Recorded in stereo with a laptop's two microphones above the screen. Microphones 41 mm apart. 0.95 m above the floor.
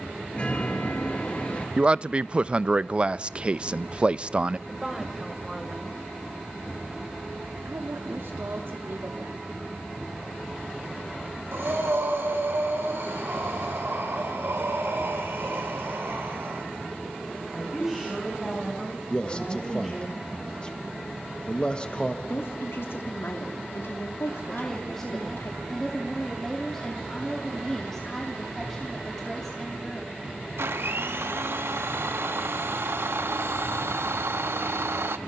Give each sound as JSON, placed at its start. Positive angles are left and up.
{"t": 0.3, "sound": "a chime", "side_deg": 30, "distance_m": 3.0}
{"t": 1.8, "sound": "a man speaking", "side_deg": -25, "distance_m": 0.5}
{"t": 4.7, "sound": "a woman speaking", "side_deg": -5, "distance_m": 5.5}
{"t": 7.7, "sound": "a woman speaking", "side_deg": -75, "distance_m": 2.5}
{"t": 11.5, "sound": "breathing", "side_deg": -75, "distance_m": 4.5}
{"t": 17.5, "sound": "a woman speaking", "side_deg": -5, "distance_m": 6.5}
{"t": 19.1, "sound": "a man speaking", "side_deg": 20, "distance_m": 1.3}
{"t": 22.2, "sound": "a woman speaking", "side_deg": 75, "distance_m": 2.5}
{"t": 24.5, "sound": "a woman speaking", "side_deg": 10, "distance_m": 2.0}
{"t": 30.6, "sound": "a blender", "side_deg": -85, "distance_m": 1.0}